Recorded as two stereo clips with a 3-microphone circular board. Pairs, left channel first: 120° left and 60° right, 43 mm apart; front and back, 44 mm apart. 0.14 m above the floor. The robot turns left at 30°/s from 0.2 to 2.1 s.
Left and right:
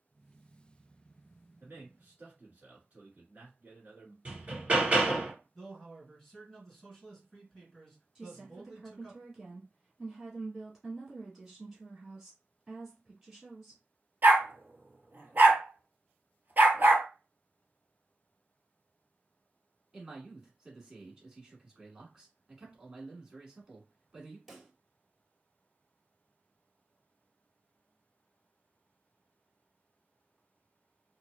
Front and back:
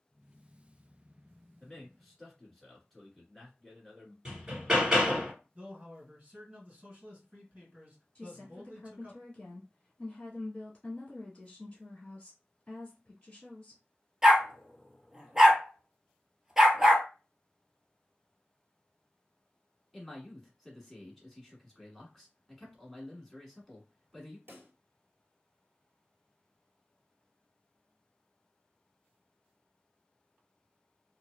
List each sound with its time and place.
1.6 s a man speaking: 75° right, 1.5 m; by 4.2 s 90° right, 1.5 m
4.2 s hammering: 115° right, 1.7 m
5.5 s a man speaking: 160° right, 2.0 m
8.2 s a woman speaking: straight ahead, 1.3 m
14.2 s a dog barking: 100° right, 0.8 m
19.9 s a man speaking: 75° right, 1.1 m
24.5 s a pop: 150° right, 0.7 m